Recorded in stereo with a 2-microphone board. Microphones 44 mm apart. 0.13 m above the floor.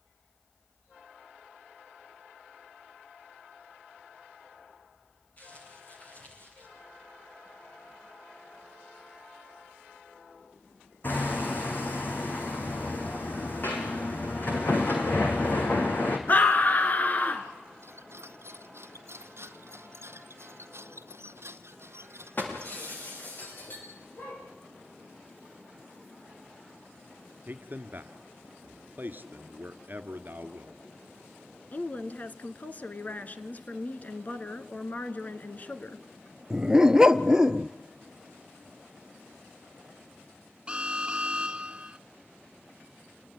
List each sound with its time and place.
5.4 s crumpling: 40° left (ahead or behind), 9 m
11.0 s hammering: 45° left (ahead or behind), 3 m
16.3 s a scream: 40° left (ahead or behind), 1.4 m
17.8 s a squeak: 75° right (ahead or behind), 0.8 m
22.4 s breaking glass: 45° left (ahead or behind), 8.5 m
27.5 s a man speaking: 45° right (ahead or behind), 1.5 m
31.7 s a woman speaking: 40° left (ahead or behind), 1.4 m
36.5 s a dog barking: 15° right (ahead or behind), 0.7 m
40.7 s an alarm: 25° right (ahead or behind), 0.8 m